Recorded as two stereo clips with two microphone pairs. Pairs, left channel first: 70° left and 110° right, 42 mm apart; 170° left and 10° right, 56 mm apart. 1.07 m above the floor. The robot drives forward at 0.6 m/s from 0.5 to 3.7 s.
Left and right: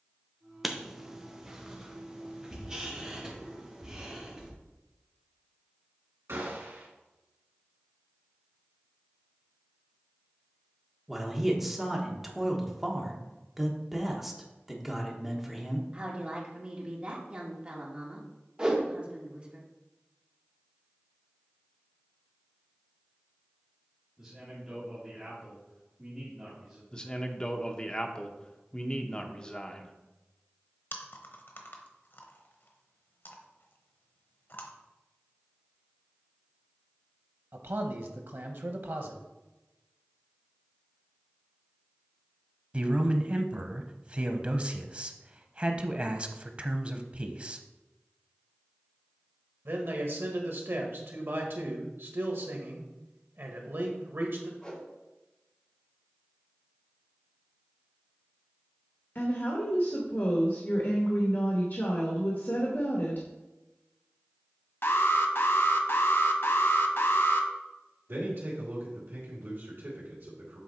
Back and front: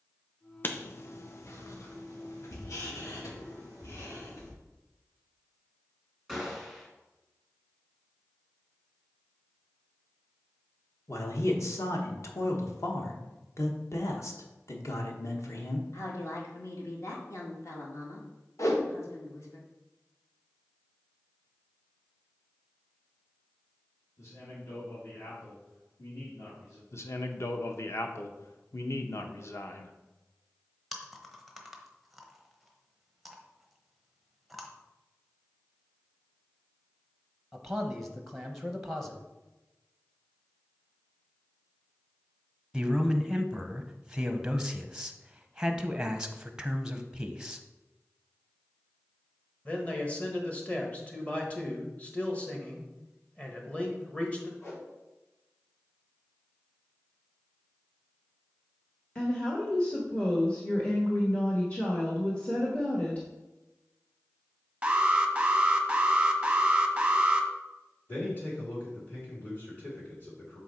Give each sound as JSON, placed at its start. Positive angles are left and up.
{"t": 0.6, "sound": "writing", "azimuth_deg": 165, "distance_m": 0.6}
{"t": 6.3, "sound": "a gunshot", "azimuth_deg": -110, "distance_m": 2.0}
{"t": 11.1, "sound": "a man speaking", "azimuth_deg": 165, "distance_m": 1.2}
{"t": 15.9, "sound": "a woman speaking", "azimuth_deg": -170, "distance_m": 1.6}
{"t": 18.6, "sound": "a whoosh", "azimuth_deg": 180, "distance_m": 1.0}
{"t": 24.2, "sound": "a man speaking", "azimuth_deg": 175, "distance_m": 1.7}
{"t": 26.9, "sound": "a man speaking", "azimuth_deg": 140, "distance_m": 0.7}
{"t": 30.9, "sound": "chewing", "azimuth_deg": 75, "distance_m": 0.9}
{"t": 37.5, "sound": "a man speaking", "azimuth_deg": -100, "distance_m": 0.7}
{"t": 42.7, "sound": "a man speaking", "azimuth_deg": -75, "distance_m": 0.6}
{"t": 49.6, "sound": "a man speaking", "azimuth_deg": -130, "distance_m": 1.4}
{"t": 54.6, "sound": "a whoosh", "azimuth_deg": 140, "distance_m": 2.5}
{"t": 59.1, "sound": "a woman speaking", "azimuth_deg": 100, "distance_m": 1.1}
{"t": 64.8, "sound": "an alarm", "azimuth_deg": 60, "distance_m": 0.7}
{"t": 68.1, "sound": "a man speaking", "azimuth_deg": -140, "distance_m": 2.5}